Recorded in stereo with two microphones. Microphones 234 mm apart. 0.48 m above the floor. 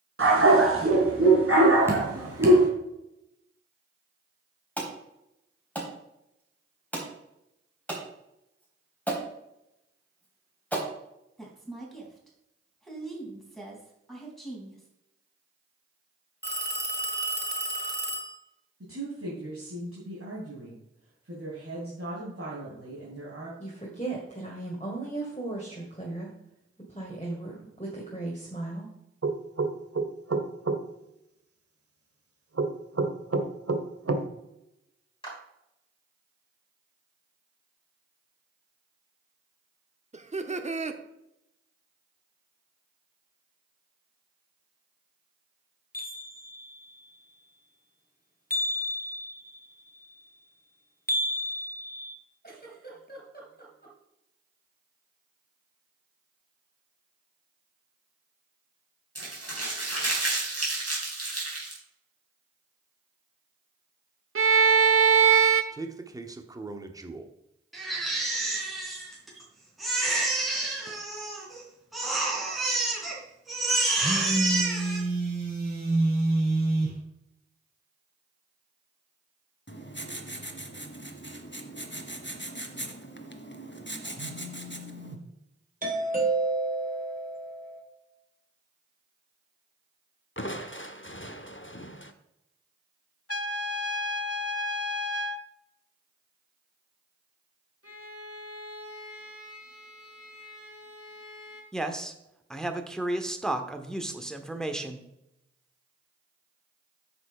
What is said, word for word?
That's my gift. Helene says I have genius. The two figures seem to be arguing, for their heads nodded violently and their arms... You forget that I am only a forester, Clara, replied Edward with a grave smile. Take the case of Corona Jewel. Yes, I have a curious stock of useless information.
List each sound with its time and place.
0.2 s a dog barking: 55° right (ahead or behind), 3 m; by 2.7 s 70° right (ahead or behind), 4.5 m
1.9 s dripping: 10° right (ahead or behind), 2.5 m
4.8 s an alarm: 5° left (ahead or behind), 4 m
11.4 s a woman speaking: centre (ahead or behind), 4 m
16.4 s a phone ringing: 40° left (ahead or behind), 1.8 m
18.8 s a woman speaking: 60° right (ahead or behind), 3 m
23.6 s a woman speaking: 30° left (ahead or behind), 1.9 m
29.2 s knocking: 70° right (ahead or behind), 1.1 m
35.2 s a clap: 20° left (ahead or behind), 3.5 m
40.1 s laughter: 30° right (ahead or behind), 0.9 m
45.9 s a chime: 35° left (ahead or behind), 1.4 m
52.4 s a giggle: 35° left (ahead or behind), 3 m
59.1 s crumpling: 70° right (ahead or behind), 4 m
64.3 s a violin: 60° right (ahead or behind), 0.7 m
65.7 s a man speaking: 15° right (ahead or behind), 0.9 m
67.7 s a baby crying: centre (ahead or behind), 3 m
74.0 s a phone buzzing: 40° right (ahead or behind), 5 m
79.7 s writing: 45° left (ahead or behind), 1.1 m
84.2 s a phone buzzing: 70° right (ahead or behind), 5 m
85.8 s a doorbell: 35° right (ahead or behind), 2.5 m
90.4 s crushing: 50° left (ahead or behind), 0.7 m
93.3 s a trumpet: 65° left (ahead or behind), 0.7 m
97.8 s a violin: 65° left (ahead or behind), 1.7 m
101.7 s a man speaking: centre (ahead or behind), 1.0 m